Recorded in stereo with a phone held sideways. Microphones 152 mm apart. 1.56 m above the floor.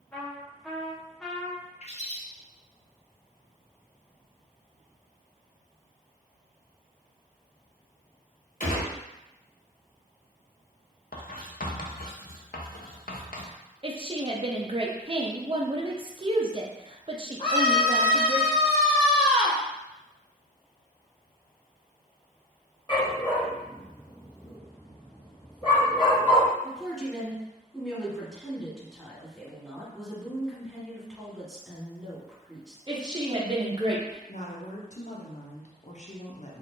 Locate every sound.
0.1 s a trumpet: 5° left (ahead or behind), 0.9 m
1.8 s a bird: 45° left (ahead or behind), 0.7 m
8.6 s a gunshot: 65° left (ahead or behind), 1.0 m
11.1 s writing: 70° left (ahead or behind), 0.6 m
13.8 s a woman speaking: 35° right (ahead or behind), 0.6 m
17.4 s a scream: 35° left (ahead or behind), 0.6 m
22.9 s a dog barking: 30° left (ahead or behind), 1.7 m
26.6 s a woman speaking: centre (ahead or behind), 1.6 m
32.9 s a woman speaking: 30° right (ahead or behind), 0.7 m
34.3 s a woman speaking: 50° left (ahead or behind), 0.8 m